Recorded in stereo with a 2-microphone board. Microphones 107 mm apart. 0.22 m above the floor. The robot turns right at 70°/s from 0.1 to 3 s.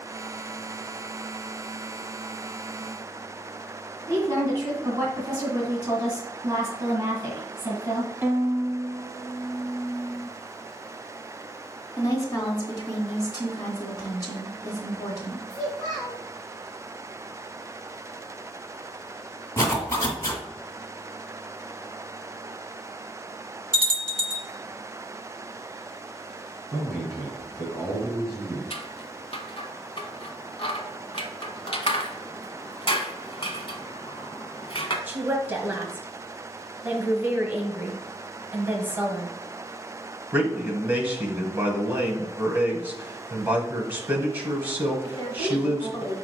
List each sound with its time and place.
4.1 s a woman speaking: 20° right (ahead or behind), 1.5 m
8.2 s a violin: 20° right (ahead or behind), 0.6 m
12.0 s a woman speaking: 35° left (ahead or behind), 1.6 m
15.5 s a child speaking: 5° left (ahead or behind), 2 m
19.6 s a zipper: 30° left (ahead or behind), 1.6 m
23.7 s a bell: 20° right (ahead or behind), 0.9 m
26.7 s a man speaking: 5° right (ahead or behind), 2.5 m
28.7 s scissors: 60° left (ahead or behind), 0.6 m
35.1 s a woman speaking: 20° right (ahead or behind), 1.1 m
40.3 s a man speaking: 20° right (ahead or behind), 1.0 m
45.0 s a woman speaking: 40° left (ahead or behind), 1.6 m